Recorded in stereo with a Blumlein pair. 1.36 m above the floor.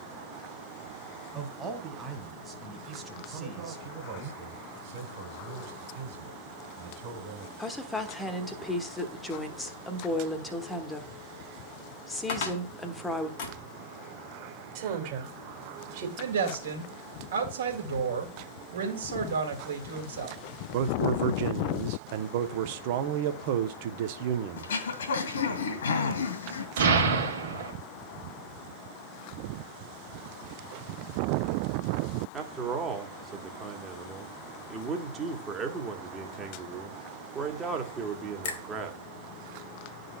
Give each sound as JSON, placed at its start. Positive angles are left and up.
{"t": 1.3, "sound": "a man speaking", "azimuth_deg": -15, "distance_m": 1.5}
{"t": 3.3, "sound": "a man speaking", "azimuth_deg": -50, "distance_m": 2.0}
{"t": 7.6, "sound": "a woman speaking", "azimuth_deg": 10, "distance_m": 1.1}
{"t": 12.3, "sound": "a cupboard door", "azimuth_deg": 55, "distance_m": 1.3}
{"t": 14.8, "sound": "a woman speaking", "azimuth_deg": -45, "distance_m": 2.0}
{"t": 16.2, "sound": "a woman speaking", "azimuth_deg": -65, "distance_m": 1.8}
{"t": 20.7, "sound": "a man speaking", "azimuth_deg": -50, "distance_m": 0.7}
{"t": 24.6, "sound": "throat clearing", "azimuth_deg": 65, "distance_m": 2.0}
{"t": 26.8, "sound": "an explosion", "azimuth_deg": -65, "distance_m": 1.6}
{"t": 32.3, "sound": "a man speaking", "azimuth_deg": -20, "distance_m": 1.3}
{"t": 38.4, "sound": "a finger snap", "azimuth_deg": 55, "distance_m": 1.1}